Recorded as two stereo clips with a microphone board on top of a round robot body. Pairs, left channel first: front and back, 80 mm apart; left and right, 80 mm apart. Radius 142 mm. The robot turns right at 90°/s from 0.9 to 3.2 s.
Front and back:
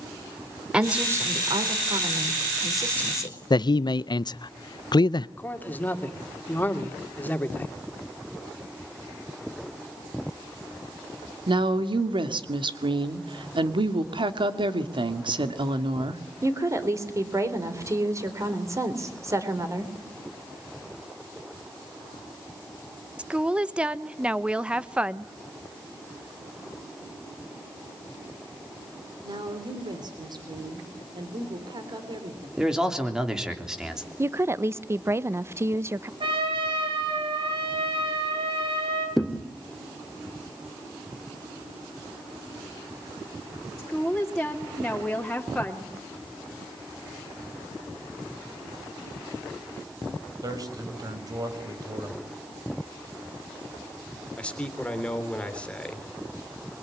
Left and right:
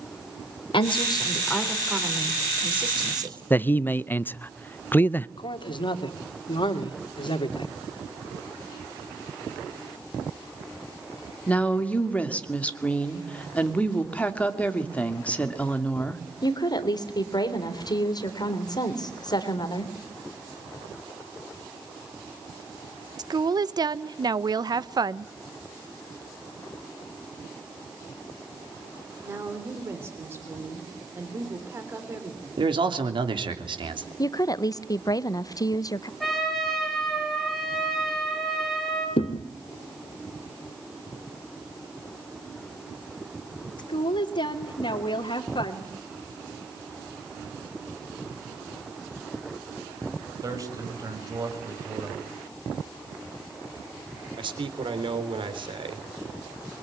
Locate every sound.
0.7 s a woman speaking: 100° left, 4 m; by 3.4 s 50° right, 4 m
3.5 s a man speaking: 25° left, 0.6 m
5.4 s a man speaking: 70° left, 2.5 m
11.5 s a woman speaking: 165° left, 2 m
16.4 s a woman speaking: 125° left, 3.5 m
23.2 s a woman speaking: 105° right, 1.3 m
29.2 s a woman speaking: 150° right, 4 m
32.6 s a man speaking: 100° right, 3.5 m
34.2 s a woman speaking: 125° left, 1.0 m
36.2 s a trumpet: straight behind, 9 m
39.2 s a thud: 90° left, 1.1 m
43.8 s a woman speaking: 85° left, 2.5 m
50.4 s a man speaking: 140° right, 5 m
54.4 s a man speaking: 75° right, 3.5 m